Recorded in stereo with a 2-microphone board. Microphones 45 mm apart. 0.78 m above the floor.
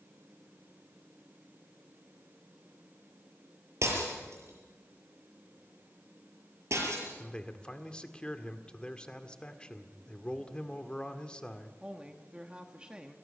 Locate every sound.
3.8 s breaking glass: 80° right, 6.5 m
7.2 s a man speaking: 20° left (ahead or behind), 1.8 m
11.8 s a woman speaking: 20° right (ahead or behind), 1.2 m